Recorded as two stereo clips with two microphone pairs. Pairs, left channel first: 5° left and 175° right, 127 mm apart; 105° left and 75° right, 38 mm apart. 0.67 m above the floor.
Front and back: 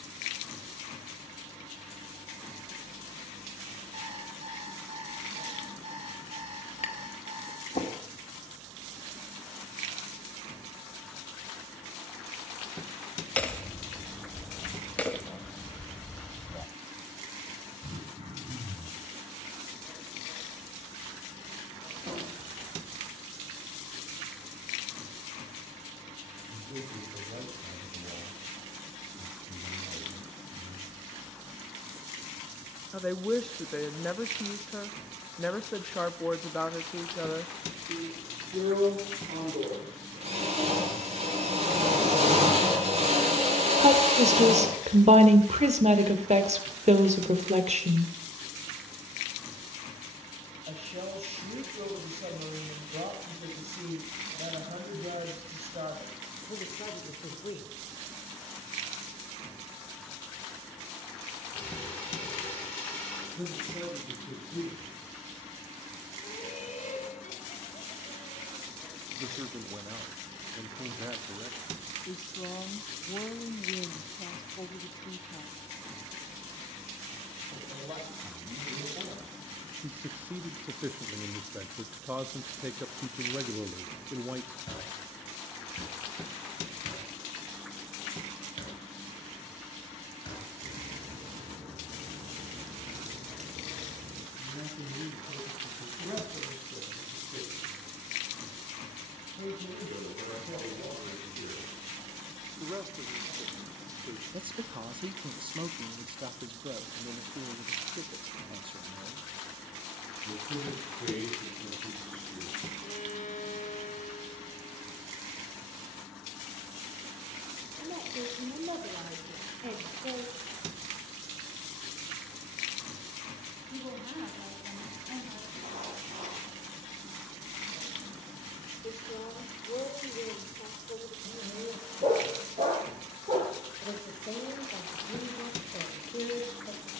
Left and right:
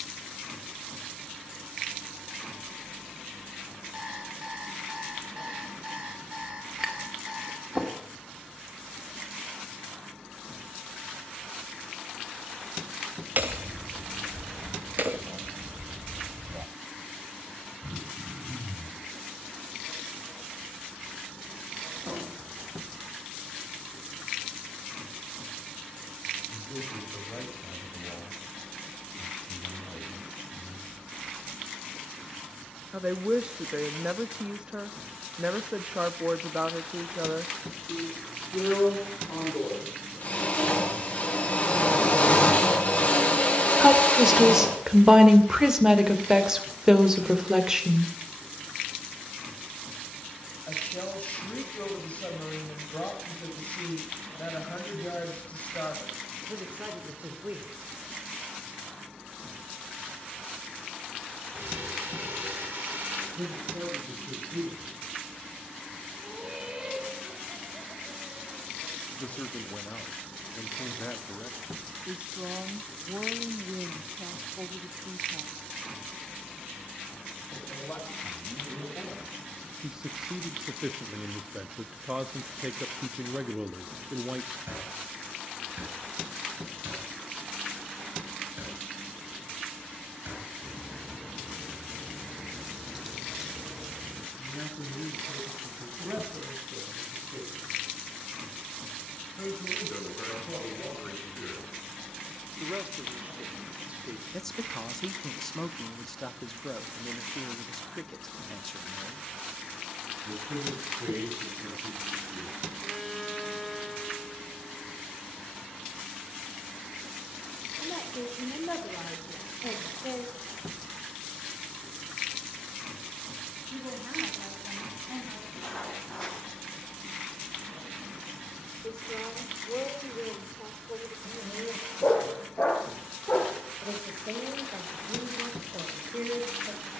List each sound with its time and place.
3.9 s an alarm clock: 140° right, 4 m
6.8 s tapping: 10° right, 2 m
13.4 s hammering: 70° right, 0.6 m
17.8 s throat clearing: 130° right, 7.5 m
22.0 s a gunshot: 115° right, 7.5 m
26.5 s a man speaking: 165° left, 4 m
32.9 s a woman speaking: 70° right, 0.5 m
37.9 s a drill: 155° left, 5 m
43.8 s a woman speaking: 150° right, 1.9 m
50.7 s a woman speaking: 155° left, 3 m
56.5 s a man speaking: 40° right, 2.5 m
61.5 s crumpling: 70° right, 7 m
63.3 s a man speaking: 75° right, 9 m
66.2 s laughter: 10° right, 2 m
69.2 s a man speaking: 135° left, 1.0 m
72.1 s a woman speaking: 35° right, 0.7 m
77.5 s a man speaking: 145° left, 5 m
79.8 s a man speaking: 115° right, 0.6 m
84.7 s a door slam: 50° right, 7 m
90.6 s a crack: 155° right, 1.6 m
94.4 s a man speaking: 155° right, 6 m
96.0 s a man speaking: 100° right, 4 m
99.4 s a man speaking: 165° left, 7.5 m
102.6 s a man speaking: 115° right, 1.1 m
104.3 s a man speaking: 175° right, 0.6 m
110.2 s a man speaking: 75° right, 5.5 m
112.8 s a violin: 10° left, 0.7 m
117.8 s a woman speaking: 160° left, 2 m
123.7 s a woman speaking: 115° right, 4.5 m
125.6 s writing: straight behind, 5 m
128.8 s a woman speaking: 35° left, 2.0 m
131.2 s a dog barking: 160° left, 4.5 m
133.8 s a woman speaking: 50° right, 3 m